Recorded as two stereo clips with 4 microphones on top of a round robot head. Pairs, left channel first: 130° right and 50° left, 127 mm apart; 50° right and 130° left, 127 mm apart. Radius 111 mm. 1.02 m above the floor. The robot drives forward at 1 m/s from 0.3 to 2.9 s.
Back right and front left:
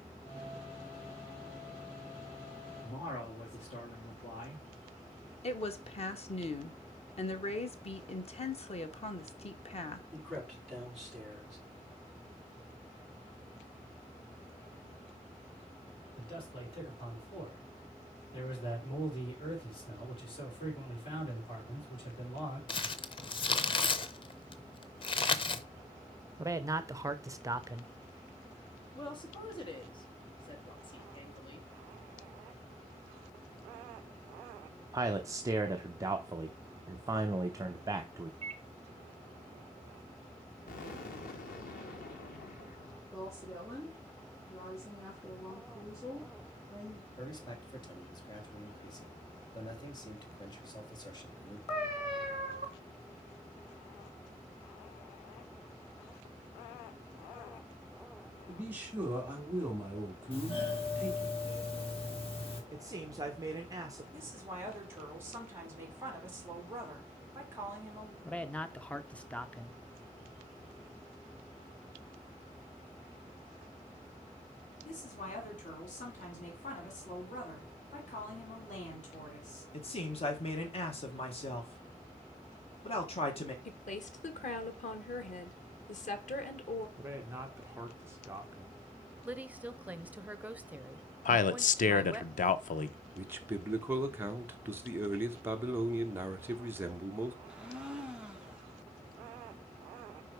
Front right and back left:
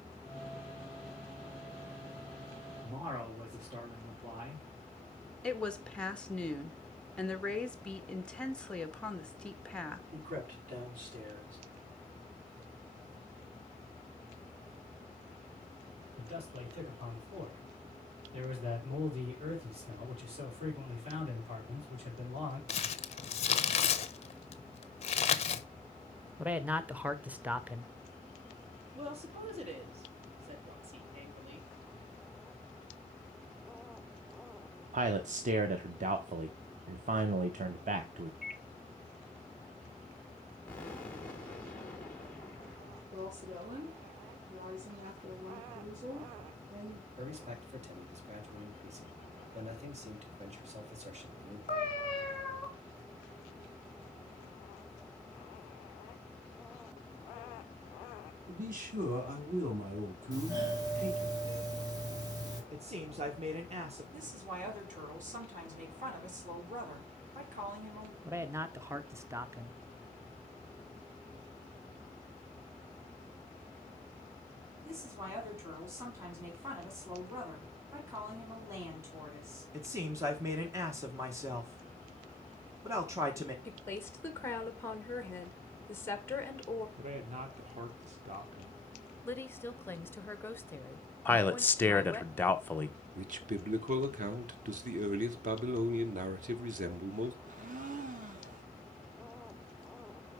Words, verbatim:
Tomorrow was the startling reply. It was past noon, and the rays beat intensely upon the steep path. He crept downstairs. The dust lay thick upon the floor. There was that moldy, earthy smell which is so frequently found in apartments which have been locked. But I had not the heart to stop him. Well, suppose it is, said Roxy angrily. Pilot stared at her doubtfully, and finally turned back to it. Boss Yellen, rising after a long cruiser, and her respect for Timmy was gradually increasing, but nothing seemed to quench her self-assertion. Be sure I will, my old coon. Thank you. It seems I've made an ass of. This is why other turtles sometimes make fun of a slow brother by calling him a. But I had not the heart to stop him. This is why other turtles sometimes make fun of a slow brother by calling him a land tortoise. It seems I've made an ass of myself, but I'll try to make. He placed the crown upon her head, the scepter and orb. But I had not the heart to stop him. Liddy still clings to her ghost theory. Pilot stared at her doubtfully. Which biblical account does the earliest Babylonian narrative resemble most?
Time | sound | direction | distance
2.8 | a man speaking | 160° right | 1.9 m
5.4 | a woman speaking | 130° right | 1.1 m
10.1 | a man speaking | 140° left | 4.5 m
16.2 | a man speaking | straight behind | 3.5 m
22.7 | crumpling | 85° right | 0.7 m
26.4 | a man speaking | 70° left | 0.7 m
28.9 | a woman speaking | 175° left | 1.3 m
34.9 | a man speaking | 110° left | 0.5 m
38.4 | a microwave | 50° left | 0.6 m
40.7 | an explosion | 125° right | 1.0 m
43.1 | a woman speaking | 160° left | 2.5 m
47.2 | a man speaking | 170° left | 1.8 m
51.7 | a cat meowing | 95° right | 1.1 m
58.5 | a man speaking | 125° left | 2 m
60.3 | a doorbell | 170° right | 1.8 m
62.7 | a man speaking | 105° left | 1.0 m
64.1 | a woman speaking | 120° left | 3 m
68.2 | a man speaking | 165° left | 0.6 m
74.8 | a woman speaking | 160° right | 2.5 m
79.7 | a man speaking | 165° right | 1.1 m
83.7 | a woman speaking | 120° right | 1.3 m
87.0 | a man speaking | 115° left | 1.0 m
89.2 | a woman speaking | 10° right | 0.7 m
91.2 | a man speaking | 120° right | 0.6 m
93.2 | a man speaking | 120° left | 1.0 m
97.4 | a blender | 130° left | 1.0 m